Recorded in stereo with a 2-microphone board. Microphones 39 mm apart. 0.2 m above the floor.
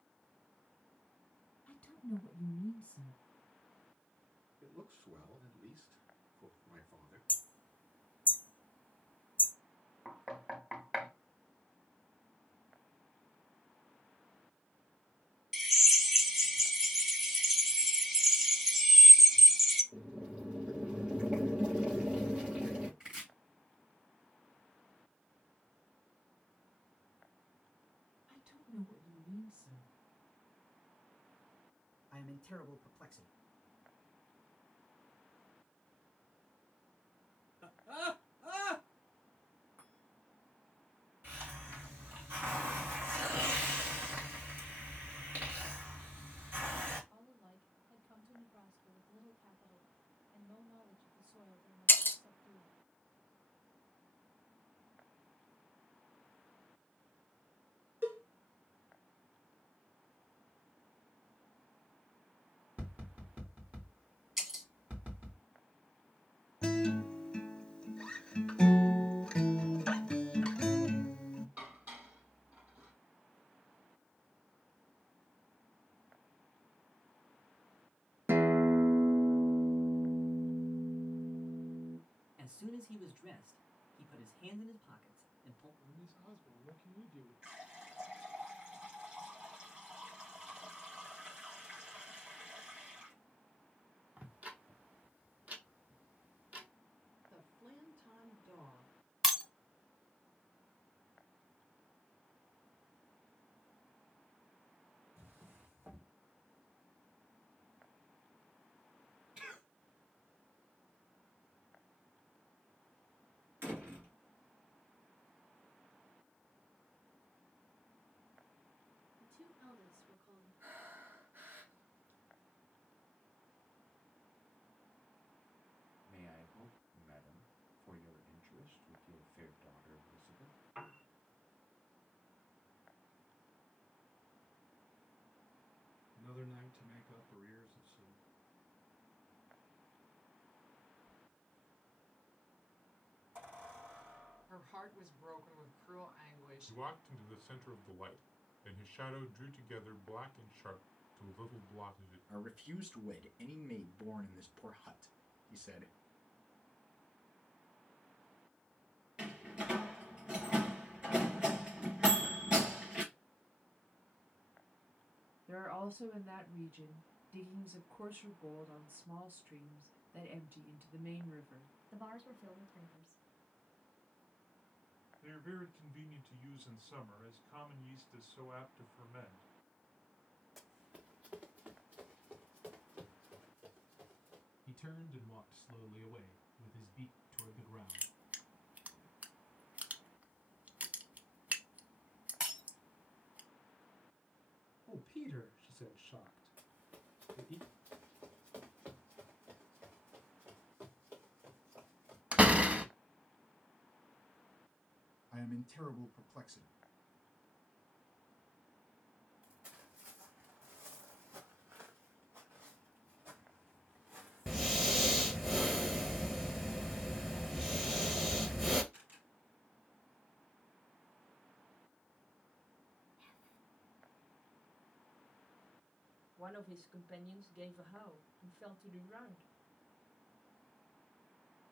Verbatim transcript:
I don't know what you mean, sir. It looks swell, at least, for my father. I am in terrible perplexity. Ah! Ah! Ah! All alike had come to Nebraska with little capital and no knowledge of the soil they must subdue. As soon as he was dressed, he put his hands in his pockets and pulled... Miss Osborne, what can you do? The Flanton dog. Two eldest were called May I hope, madam, for your interest with your fair daughter Elizabeth? Another night to make up arrears of sleep. Her heart was broken with cruel anguish. He walked into the center of the light, and his shadow drew together black and sharp to a little blot of it. I refuse to wed any maid born in this poor hut, he said. There are also in that region diggings of coarser gold on small streams that empty into the main river. The bars were filled with drinkers. They are very convenient to use in summer, as common yeast is so apt to ferment. He turned and walked slowly away, with his beak toward the ground. Oh, Peter, she said, shocked. He- I am in terrible perplexity. One of his companions gave a howl and fell to the ground.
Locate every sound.
1.7 s a woman speaking: 30° left (ahead or behind), 1.7 m
4.6 s a man speaking: 50° right (ahead or behind), 2.5 m
7.3 s hammering: 45° left (ahead or behind), 0.8 m
10.1 s knocking: 15° right (ahead or behind), 1.3 m
15.5 s a drill: 10° right (ahead or behind), 0.7 m
19.9 s boiling: 25° right (ahead or behind), 3.5 m
23.0 s chopping: 30° right (ahead or behind), 3 m
28.3 s a woman speaking: 25° right (ahead or behind), 1.7 m
32.1 s a man speaking: 10° left (ahead or behind), 1.0 m
37.6 s a scream: 45° right (ahead or behind), 3 m
39.8 s a chime: 70° right (ahead or behind), 2.5 m
41.2 s a hiss: 60° right (ahead or behind), 2.5 m
47.1 s a woman speaking: 35° right (ahead or behind), 4 m
51.9 s breaking glass: 60° left (ahead or behind), 0.8 m
58.0 s a cowbell: 65° right (ahead or behind), 1.1 m
62.8 s tapping: 45° right (ahead or behind), 2 m
64.4 s breaking glass: 15° right (ahead or behind), 1.7 m
66.6 s a guitar: 20° left (ahead or behind), 0.6 m
71.6 s dishes clattering: 50° right (ahead or behind), 4.5 m
78.3 s a guitar: 80° right, 0.8 m
82.4 s a man speaking: 30° right (ahead or behind), 1.4 m
85.8 s a man speaking: 30° right (ahead or behind), 3.5 m
87.4 s a running tap: 30° right (ahead or behind), 3 m
94.2 s ticking: 35° right (ahead or behind), 1.2 m
97.3 s a woman speaking: 60° right (ahead or behind), 3 m
99.2 s breaking glass: 5° right (ahead or behind), 1.0 m
105.2 s a drawer: 60° right (ahead or behind), 1.9 m
109.4 s a cough: 30° right (ahead or behind), 3 m
113.6 s a door slam: 60° right (ahead or behind), 2.5 m
119.2 s a woman speaking: 50° right (ahead or behind), 3.5 m
120.6 s breathing: 60° right (ahead or behind), 1.2 m
126.0 s a man speaking: 60° right (ahead or behind), 3.5 m
130.8 s a piano: 25° right (ahead or behind), 1.5 m
136.2 s a man speaking: 40° right (ahead or behind), 2 m
141.1 s a squeak: 45° right (ahead or behind), 4 m
144.5 s a woman speaking: 25° right (ahead or behind), 1.3 m
146.7 s a man speaking: 5° right (ahead or behind), 1.1 m
152.3 s a man speaking: 30° right (ahead or behind), 3 m
159.2 s a door slam: 25° right (ahead or behind), 3.5 m
162.1 s a microwave: 10° right (ahead or behind), 1.4 m
165.5 s a woman speaking: 55° right (ahead or behind), 1.8 m
171.9 s a woman speaking: 30° right (ahead or behind), 3 m
175.2 s a man speaking: 40° right (ahead or behind), 1.7 m
180.6 s running footsteps: centre (ahead or behind), 0.5 m; by 184.4 s 50° right (ahead or behind), 4 m
184.7 s a man speaking: 25° left (ahead or behind), 1.4 m
187.4 s crushing: 40° right (ahead or behind), 0.7 m
192.4 s breaking glass: 30° right (ahead or behind), 2.5 m
194.9 s a man speaking: 5° left (ahead or behind), 1.5 m
196.6 s running footsteps: 45° right (ahead or behind), 1.0 m; by 202.2 s 65° right (ahead or behind), 4 m
202.3 s a door slam: 35° right (ahead or behind), 0.7 m
205.3 s a man speaking: 10° right (ahead or behind), 1.4 m
209.4 s footsteps: 40° right (ahead or behind), 1.9 m
214.5 s breathing: 10° right (ahead or behind), 1.1 m
218.9 s a camera shutter: 50° right (ahead or behind), 2.0 m
223.2 s whispering: 25° right (ahead or behind), 1.7 m
226.4 s a woman speaking: 30° right (ahead or behind), 1.6 m